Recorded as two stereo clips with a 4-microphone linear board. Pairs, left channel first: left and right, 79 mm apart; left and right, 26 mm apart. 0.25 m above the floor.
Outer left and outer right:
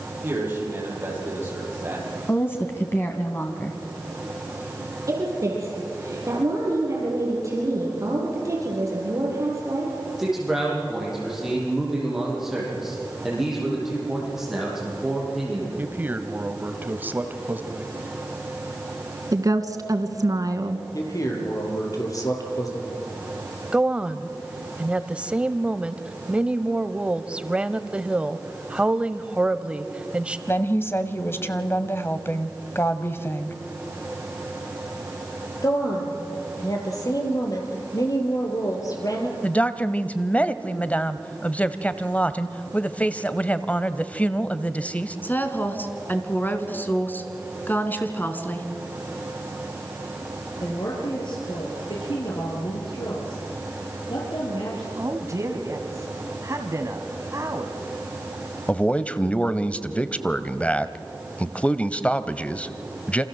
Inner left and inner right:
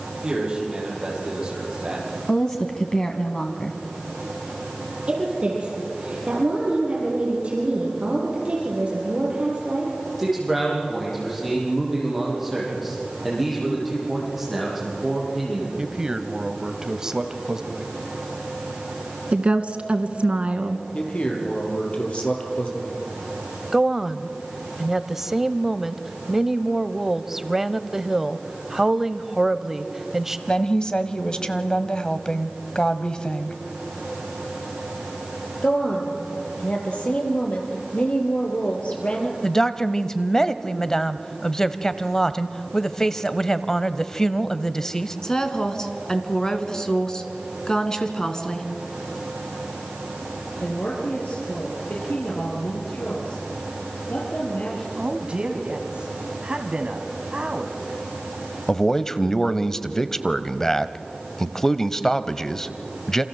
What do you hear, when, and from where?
0.2 s a man speaking: 25° right (ahead or behind), 9.5 m
2.3 s a woman speaking: 30° left (ahead or behind), 1.7 m
5.1 s a woman speaking: 40° right (ahead or behind), 7.5 m
10.2 s a man speaking: 5° right (ahead or behind), 8.5 m
15.8 s a man speaking: 25° right (ahead or behind), 1.4 m
19.3 s a woman speaking: 50° right (ahead or behind), 2 m
20.9 s a man speaking: 45° left (ahead or behind), 6 m
23.7 s a woman speaking: 15° right (ahead or behind), 1.0 m
30.5 s a woman speaking: 30° left (ahead or behind), 1.4 m
35.6 s a woman speaking: 50° left (ahead or behind), 5.5 m
39.4 s a woman speaking: 20° left (ahead or behind), 1.0 m
45.2 s a woman speaking: 25° left (ahead or behind), 2.5 m
50.6 s a woman speaking: 75° left (ahead or behind), 6 m
55.0 s a man speaking: 40° right (ahead or behind), 2 m
58.7 s a man speaking: 15° left (ahead or behind), 0.9 m